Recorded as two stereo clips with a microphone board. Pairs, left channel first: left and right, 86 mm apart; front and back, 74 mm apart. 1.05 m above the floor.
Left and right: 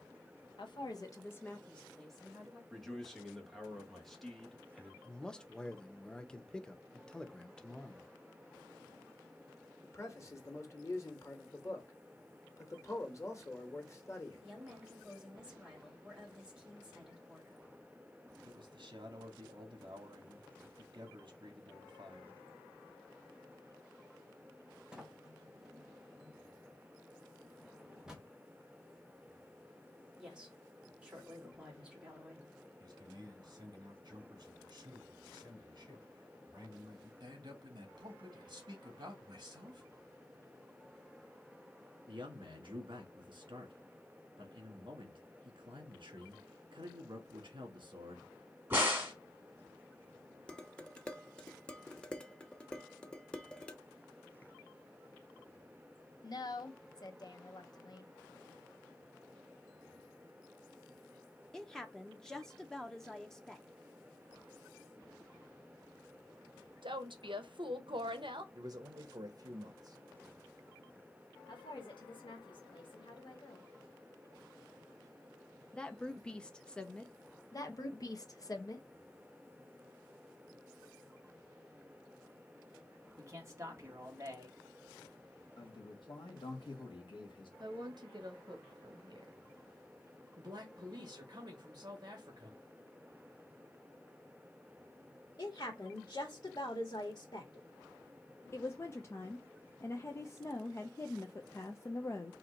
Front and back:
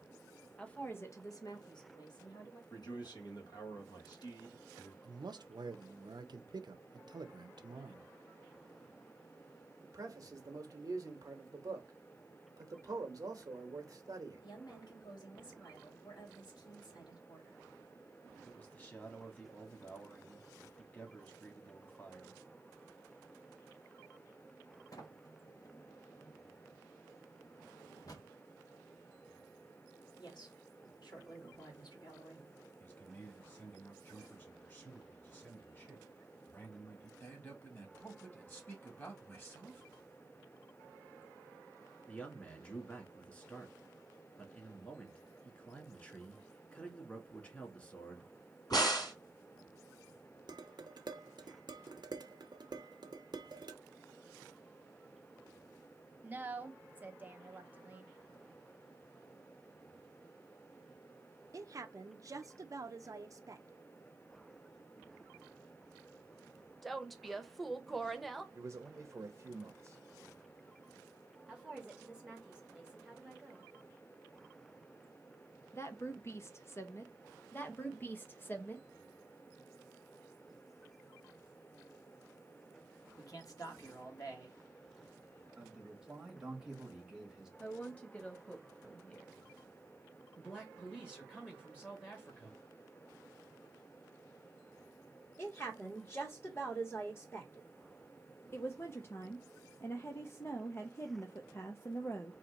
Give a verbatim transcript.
How far is it to this Matthews place, and how do I... Rejoicing in the power of my steed. I must wire them where I can pick up a telegram tomorrow. The preface is the most amusing part of the book, but the poems also are worth studying. Young men composing this rival were of this keen-sighted order. It was the shadow of the all-devouring that the Gevers greeted in the fire. Yes, shortly replied Mister Galloway. Mister Neal is sending us troopers in pursuit of the descending ship. Brandon would stand up in that pulpit and speak about myself. The young man drew back with a start, but in a moment he climbed the tree, cutting the rope which held the sword. No, said Dan reluctantly. It happened just about as I expected. Don't be a fool, Coronel. It was only for a few months. How far is it to this Matthews place, and how do I go? That brute beast, Submit. That brute beast, Submit. We can't stop here all day. Of the reply Don Quixote gave his... I want to get a hook from here. The black police are coming from South Africa. It happened just about as I expected. It was wintertime, and a heavy snow had hidden the footpaths and the road.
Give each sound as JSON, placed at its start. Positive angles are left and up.
{"t": 0.6, "sound": "a woman speaking", "azimuth_deg": 80, "distance_m": 1.0}
{"t": 2.7, "sound": "a man speaking", "azimuth_deg": 5, "distance_m": 1.5}
{"t": 5.0, "sound": "a man speaking", "azimuth_deg": 170, "distance_m": 0.6}
{"t": 9.8, "sound": "a man speaking", "azimuth_deg": 145, "distance_m": 1.2}
{"t": 14.4, "sound": "a woman speaking", "azimuth_deg": -10, "distance_m": 2.5}
{"t": 18.4, "sound": "a man speaking", "azimuth_deg": -65, "distance_m": 1.6}
{"t": 24.9, "sound": "a sliding door", "azimuth_deg": -10, "distance_m": 1.2}
{"t": 30.2, "sound": "a woman speaking", "azimuth_deg": -10, "distance_m": 2.5}
{"t": 32.8, "sound": "a man speaking", "azimuth_deg": -60, "distance_m": 2.5}
{"t": 37.2, "sound": "a man speaking", "azimuth_deg": -60, "distance_m": 1.8}
{"t": 42.1, "sound": "a man speaking", "azimuth_deg": -70, "distance_m": 1.8}
{"t": 48.7, "sound": "a crack", "azimuth_deg": -25, "distance_m": 2.5}
{"t": 50.5, "sound": "dishes clattering", "azimuth_deg": 170, "distance_m": 0.6}
{"t": 56.2, "sound": "a woman speaking", "azimuth_deg": 120, "distance_m": 0.7}
{"t": 61.5, "sound": "a woman speaking", "azimuth_deg": 175, "distance_m": 0.5}
{"t": 66.8, "sound": "a woman speaking", "azimuth_deg": -90, "distance_m": 0.7}
{"t": 68.5, "sound": "a man speaking", "azimuth_deg": -125, "distance_m": 0.5}
{"t": 71.5, "sound": "a woman speaking", "azimuth_deg": 105, "distance_m": 1.4}
{"t": 75.7, "sound": "a woman speaking", "azimuth_deg": 15, "distance_m": 0.6}
{"t": 77.5, "sound": "a woman speaking", "azimuth_deg": 55, "distance_m": 0.8}
{"t": 83.2, "sound": "a man speaking", "azimuth_deg": -35, "distance_m": 1.3}
{"t": 85.6, "sound": "a man speaking", "azimuth_deg": 100, "distance_m": 1.6}
{"t": 87.6, "sound": "a woman speaking", "azimuth_deg": -70, "distance_m": 1.3}
{"t": 90.4, "sound": "a man speaking", "azimuth_deg": -65, "distance_m": 1.2}
{"t": 95.4, "sound": "a woman speaking", "azimuth_deg": 55, "distance_m": 1.5}
{"t": 98.5, "sound": "a woman speaking", "azimuth_deg": 40, "distance_m": 0.5}